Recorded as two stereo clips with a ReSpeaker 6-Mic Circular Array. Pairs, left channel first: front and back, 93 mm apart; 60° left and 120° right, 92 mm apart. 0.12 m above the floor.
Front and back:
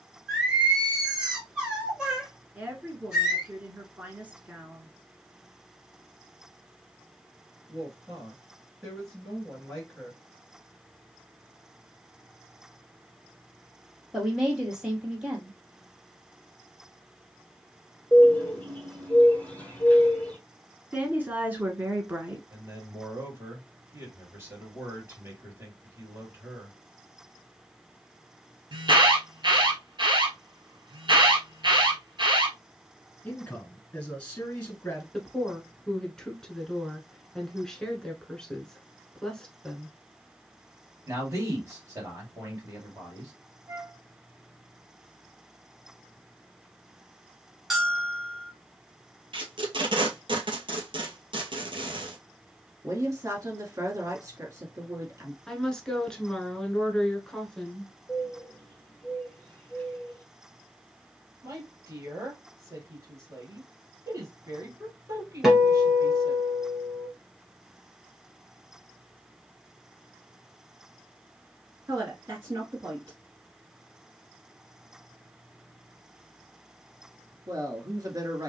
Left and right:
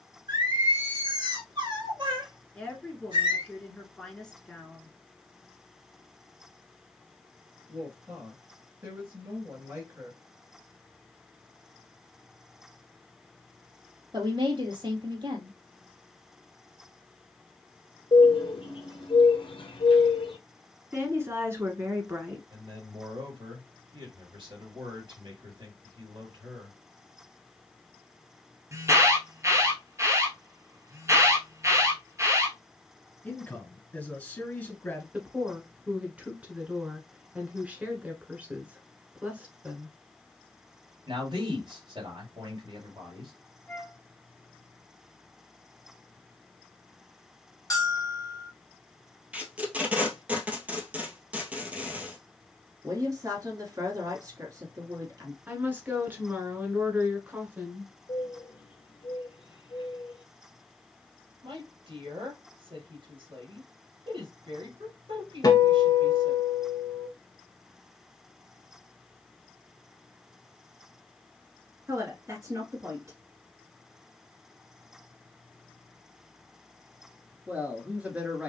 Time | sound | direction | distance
0.3 | singing | 100° right | 3 m
2.5 | a woman speaking | 130° left | 1.4 m
7.7 | a woman speaking | 90° right | 2 m
14.1 | a woman speaking | 95° right | 3 m
18.1 | a bird | 75° left | 0.8 m
20.9 | a woman speaking | 135° right | 1.4 m
22.5 | a man speaking | 125° right | 2.5 m
28.7 | an alarm | 170° right | 1.4 m
33.2 | a man speaking | 30° left | 1.3 m
35.1 | a woman speaking | 70° right | 1.2 m
41.1 | a man speaking | 120° right | 3 m
43.7 | a flute | 130° left | 1.0 m
47.7 | a bell | 95° left | 1.9 m
49.3 | tape being pulled | 165° left | 0.9 m
52.8 | a woman speaking | 145° right | 1.6 m
55.5 | a woman speaking | 75° right | 1.2 m
58.1 | a bird | 65° left | 1.0 m
61.4 | a woman speaking | 125° right | 2.5 m
65.4 | a guitar | 95° left | 1.4 m
71.9 | a woman speaking | 150° right | 1.5 m
77.5 | a man speaking | 170° left | 1.4 m